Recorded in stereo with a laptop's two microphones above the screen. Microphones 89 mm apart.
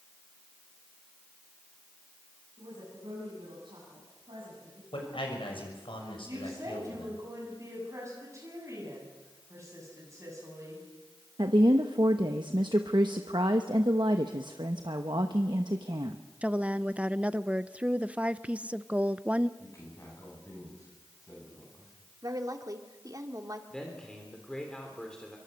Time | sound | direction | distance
2.6 | a woman speaking | 70° right (ahead or behind) | 8.5 m
4.9 | a man speaking | 80° left | 6 m
6.3 | a woman speaking | 35° right (ahead or behind) | 8 m
11.4 | a woman speaking | 60° right (ahead or behind) | 1.0 m
16.4 | a woman speaking | 15° right (ahead or behind) | 0.6 m
19.6 | a man speaking | 40° left (ahead or behind) | 9.5 m
22.2 | a woman speaking | 40° right (ahead or behind) | 2.5 m
23.7 | a man speaking | 10° left (ahead or behind) | 2.5 m